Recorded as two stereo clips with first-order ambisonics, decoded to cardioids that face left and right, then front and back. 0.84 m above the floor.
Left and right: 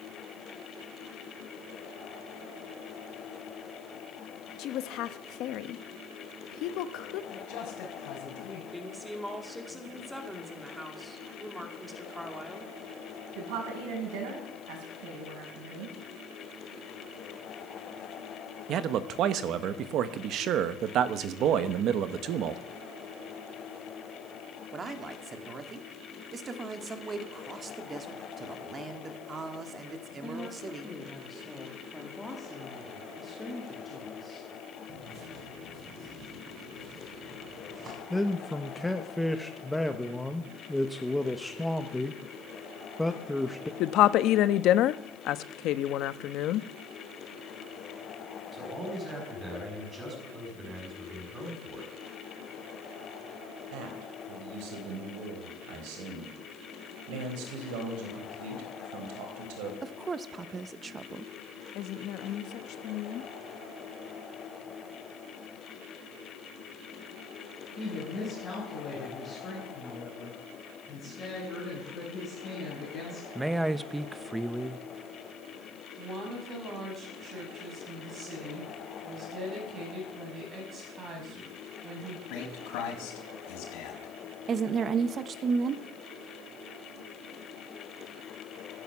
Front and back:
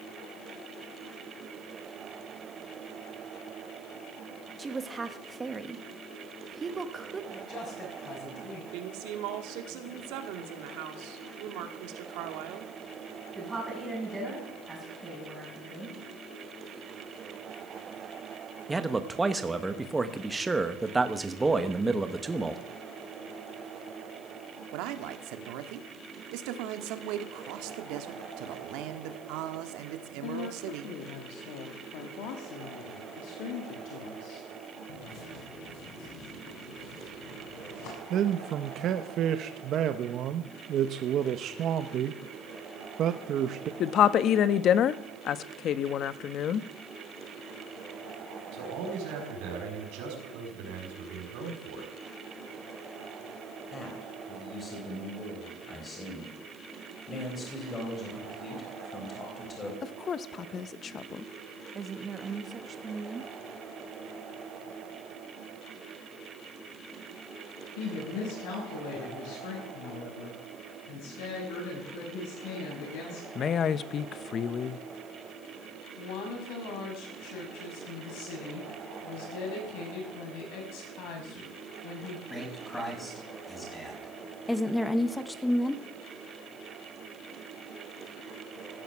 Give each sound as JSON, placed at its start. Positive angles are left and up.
{"t": 4.6, "sound": "a woman speaking", "azimuth_deg": 110, "distance_m": 1.1}
{"t": 7.3, "sound": "a man speaking", "azimuth_deg": 60, "distance_m": 6.0}
{"t": 8.7, "sound": "a woman speaking", "azimuth_deg": -175, "distance_m": 2.5}
{"t": 13.3, "sound": "a woman speaking", "azimuth_deg": -100, "distance_m": 7.0}
{"t": 18.7, "sound": "a man speaking", "azimuth_deg": -105, "distance_m": 1.0}
{"t": 24.7, "sound": "a man speaking", "azimuth_deg": -160, "distance_m": 1.5}
{"t": 30.2, "sound": "a woman speaking", "azimuth_deg": 10, "distance_m": 2.0}
{"t": 34.9, "sound": "a bird", "azimuth_deg": -30, "distance_m": 7.0}
{"t": 38.1, "sound": "a man speaking", "azimuth_deg": 175, "distance_m": 0.8}
{"t": 43.8, "sound": "a woman speaking", "azimuth_deg": 50, "distance_m": 0.7}
{"t": 48.5, "sound": "a man speaking", "azimuth_deg": -160, "distance_m": 5.5}
{"t": 53.7, "sound": "a man speaking", "azimuth_deg": -75, "distance_m": 3.5}
{"t": 59.8, "sound": "a woman speaking", "azimuth_deg": -40, "distance_m": 0.5}
{"t": 61.8, "sound": "a woman speaking", "azimuth_deg": 115, "distance_m": 1.2}
{"t": 67.8, "sound": "a woman speaking", "azimuth_deg": 15, "distance_m": 8.5}
{"t": 73.3, "sound": "a man speaking", "azimuth_deg": -15, "distance_m": 0.5}
{"t": 76.0, "sound": "a woman speaking", "azimuth_deg": -25, "distance_m": 6.0}
{"t": 82.3, "sound": "a man speaking", "azimuth_deg": 80, "distance_m": 4.5}
{"t": 84.5, "sound": "a woman speaking", "azimuth_deg": -80, "distance_m": 0.8}